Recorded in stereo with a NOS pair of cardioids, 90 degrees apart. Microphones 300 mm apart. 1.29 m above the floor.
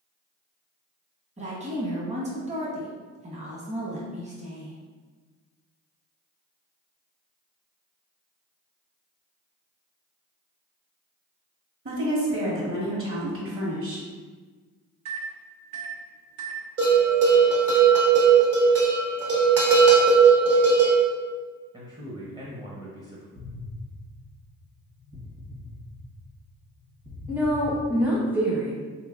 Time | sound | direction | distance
1.4 | a woman speaking | 20° right | 1.0 m
11.8 | a woman speaking | 40° right | 1.6 m
15.1 | a microwave | 65° right | 0.9 m
16.8 | a bell | 50° right | 1.4 m
21.7 | a man speaking | 15° right | 0.7 m
23.4 | an explosion | 30° right | 1.3 m
27.3 | a woman speaking | 5° right | 0.7 m